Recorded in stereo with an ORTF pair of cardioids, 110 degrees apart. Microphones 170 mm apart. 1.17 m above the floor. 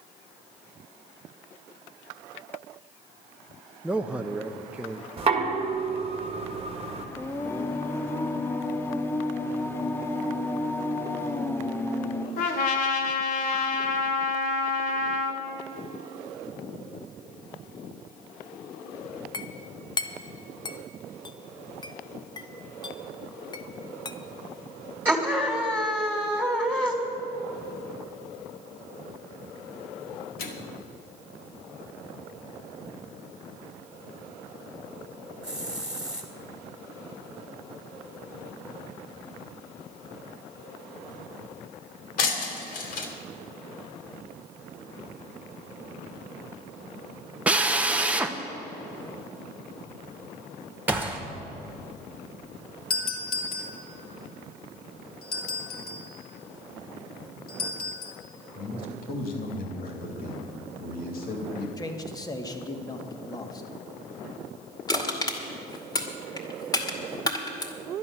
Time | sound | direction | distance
3.8 | a man speaking | 5° right | 0.7 m
5.2 | knocking | 35° right | 1.5 m
7.2 | singing | 15° left | 0.9 m
12.4 | a trumpet | 65° left | 1.8 m
19.3 | a clink | 25° left | 0.9 m
25.1 | a scream | 10° right | 2 m
30.4 | a microwave | 60° left | 1.9 m
35.4 | a hiss | 5° right | 2.5 m
42.2 | breaking glass | 65° left | 2.5 m
47.5 | a drill | 10° right | 1.0 m
50.9 | a gunshot | 10° right | 2 m
52.9 | a doorbell | 65° left | 2.5 m
58.5 | a man speaking | 60° left | 3 m
61.8 | a man speaking | 25° left | 1.8 m
64.9 | crushing | 25° left | 2.5 m